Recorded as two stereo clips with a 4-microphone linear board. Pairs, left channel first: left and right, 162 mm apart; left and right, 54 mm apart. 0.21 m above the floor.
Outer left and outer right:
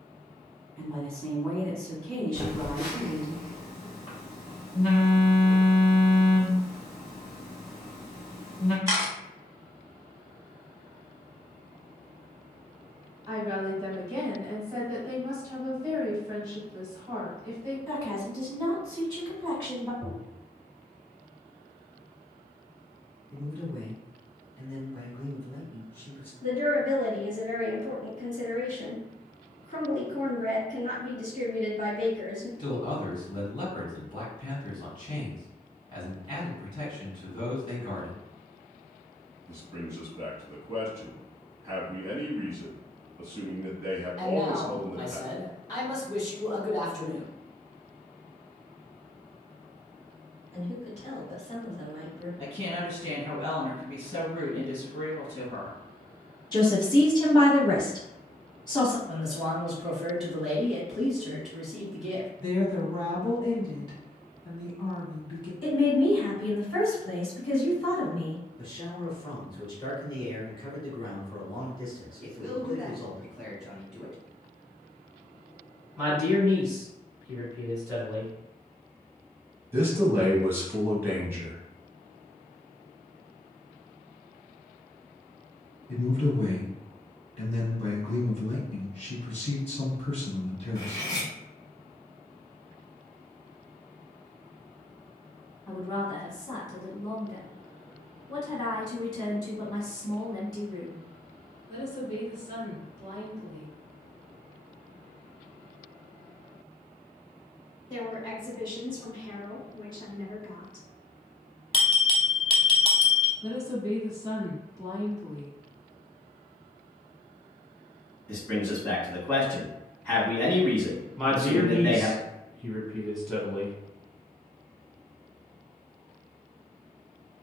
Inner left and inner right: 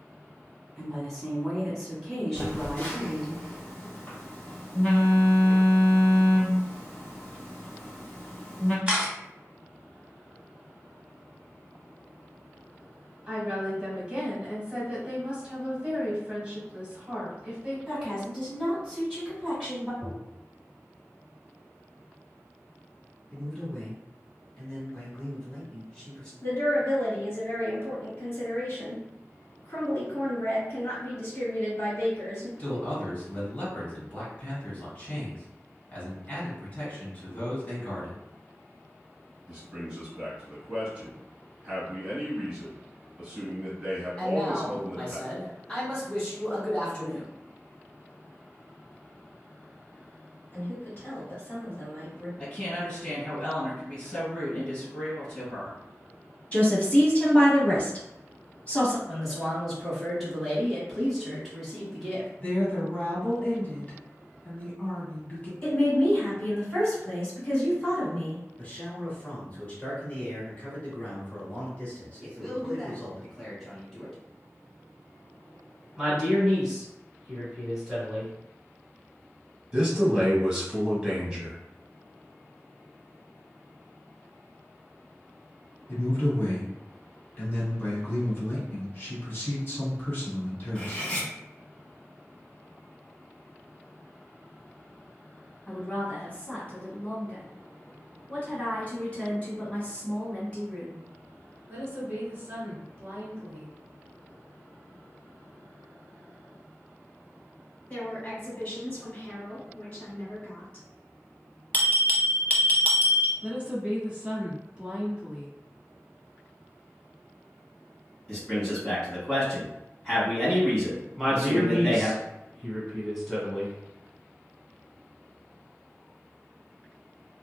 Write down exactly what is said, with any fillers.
And by the same way that Suke should rise to lead. I rallied them again and said that they must have a very friendshipless heart if they... Sarcasm does not suit your complexion, but... They moved away, and then by a gleam of lightning, she was... The durability is a very important consideration. Crumbly cornbread cannot be distributed by bakers. Still others led leopards and black panthers on chains as an added protection to those they guarded. This brings us back to the question, have we any reason, assuming that they have and always held in the I past? said, I must wish you a good afternoon. And who could tell that some of them might be... I can't understand how Eleanor could be so rude and disagreeable to her. Joseph seized him by the wrist. Sauce. When the swan was proffered to the lady, it pleased her to receive the gift. There the rabble ended, and the army began. It made me happy in the first place because you thought of me. A shower of fronds which darkened the air and covered the ground for a long distance. If we'll do that, declared Johnny Dewett. My dear niece, he repeated steadily. This delay was full of danger. They moved away, and then by a gleam of lightning, she perceived some person on the terrace. I would rather have sat a little longer. What had I to return to but my small empty room? Let us obey the sun blindly. There were exhibitions from Harrow, which I never got. Let us obey the sun blindly. This brings us back to the question, have we any reason? My dear niece, they have... he repeated steadily.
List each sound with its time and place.
0.8 s a woman speaking: 5° left (ahead or behind), 1.5 m
2.4 s a phone buzzing: 35° left (ahead or behind), 1.2 m
8.9 s a camera shutter: 20° right (ahead or behind), 0.9 m
13.3 s a woman speaking: 20° right (ahead or behind), 1.2 m
17.9 s a woman speaking: 5° left (ahead or behind), 1.4 m
20.0 s tapping: 40° left (ahead or behind), 2.0 m
23.3 s a man speaking: 15° left (ahead or behind), 1.4 m
26.4 s a woman speaking: 45° left (ahead or behind), 1.5 m
32.6 s a man speaking: 25° left (ahead or behind), 2.0 m
39.5 s a man speaking: 15° right (ahead or behind), 1.7 m
44.2 s a man speaking: 25° left (ahead or behind), 1.9 m
50.5 s a woman speaking: 40° left (ahead or behind), 1.6 m
52.4 s a woman speaking: 20° left (ahead or behind), 2.0 m
56.5 s a woman speaking: 25° left (ahead or behind), 1.1 m
59.1 s a man speaking: centre (ahead or behind), 1.6 m
62.4 s a woman speaking: 30° left (ahead or behind), 1.4 m
65.6 s a woman speaking: 35° left (ahead or behind), 1.7 m
68.6 s a man speaking: 30° left (ahead or behind), 1.3 m
72.2 s a man speaking: centre (ahead or behind), 1.2 m
76.0 s a man speaking: centre (ahead or behind), 1.1 m
79.7 s a man speaking: 15° right (ahead or behind), 1.1 m
85.9 s a man speaking: 35° left (ahead or behind), 1.8 m
90.8 s cutlery clinking: 20° left (ahead or behind), 0.9 m
95.7 s a woman speaking: 25° left (ahead or behind), 1.5 m
101.7 s a woman speaking: 25° right (ahead or behind), 1.2 m
107.9 s a woman speaking: 30° left (ahead or behind), 1.6 m
111.7 s a bell: 30° left (ahead or behind), 0.6 m
113.4 s a woman speaking: 25° right (ahead or behind), 1.2 m
118.3 s a man speaking: 10° left (ahead or behind), 1.8 m
121.2 s a man speaking: centre (ahead or behind), 1.4 m